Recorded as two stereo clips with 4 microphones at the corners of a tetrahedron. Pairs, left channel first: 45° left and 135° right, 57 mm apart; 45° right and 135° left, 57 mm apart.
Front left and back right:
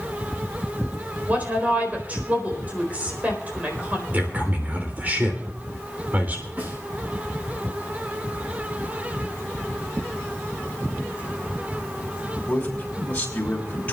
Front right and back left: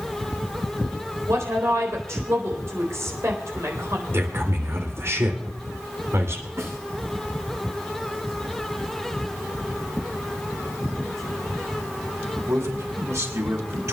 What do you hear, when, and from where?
1.3 s a woman speaking: 165° left, 4 m
4.1 s a man speaking: 165° left, 3 m
6.6 s a snare drum: 170° left, 8 m
12.5 s a man speaking: 105° left, 4 m